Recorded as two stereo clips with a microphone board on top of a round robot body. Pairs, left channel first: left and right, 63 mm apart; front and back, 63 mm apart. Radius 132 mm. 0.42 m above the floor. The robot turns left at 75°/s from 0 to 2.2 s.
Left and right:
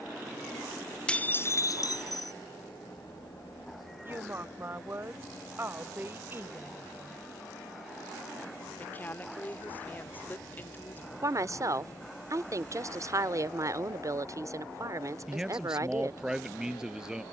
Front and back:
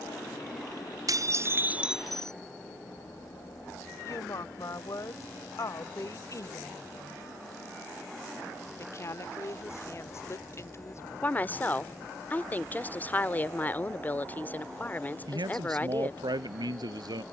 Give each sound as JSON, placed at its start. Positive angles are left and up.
{"t": 1.1, "sound": "dishes clattering", "azimuth_deg": 165}
{"t": 4.0, "sound": "a woman speaking", "azimuth_deg": -35}
{"t": 8.8, "sound": "a woman speaking", "azimuth_deg": 30}
{"t": 11.2, "sound": "a woman speaking", "azimuth_deg": -60}
{"t": 15.3, "sound": "a man speaking", "azimuth_deg": -170}